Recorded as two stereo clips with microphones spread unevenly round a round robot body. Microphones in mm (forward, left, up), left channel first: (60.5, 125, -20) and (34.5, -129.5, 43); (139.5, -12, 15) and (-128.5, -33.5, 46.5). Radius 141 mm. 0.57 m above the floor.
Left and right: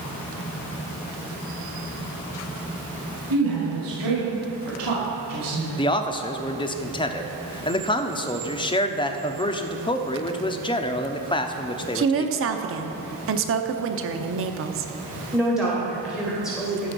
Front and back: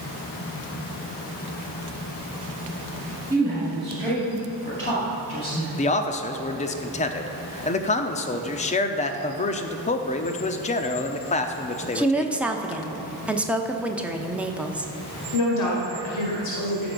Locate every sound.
3.3 s a woman speaking: 90° right, 4 m; by 5.8 s 60° right, 4 m
5.8 s a man speaking: 45° left, 0.7 m
11.9 s a woman speaking: 85° right, 0.9 m
15.3 s a woman speaking: 5° right, 2 m